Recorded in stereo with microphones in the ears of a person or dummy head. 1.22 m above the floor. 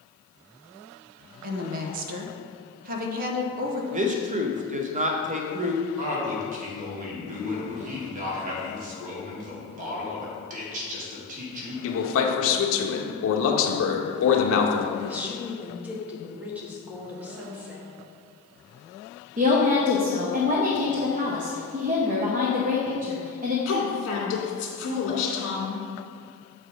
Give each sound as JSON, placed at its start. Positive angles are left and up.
{"t": 1.4, "sound": "a woman speaking", "side_deg": -40, "distance_m": 0.7}
{"t": 3.9, "sound": "a man speaking", "side_deg": -40, "distance_m": 0.7}
{"t": 6.0, "sound": "a man speaking", "side_deg": -40, "distance_m": 1.4}
{"t": 11.8, "sound": "a man speaking", "side_deg": 75, "distance_m": 1.1}
{"t": 15.0, "sound": "a woman speaking", "side_deg": -5, "distance_m": 1.6}
{"t": 19.4, "sound": "a woman speaking", "side_deg": -40, "distance_m": 0.8}
{"t": 23.6, "sound": "a woman speaking", "side_deg": 70, "distance_m": 2.5}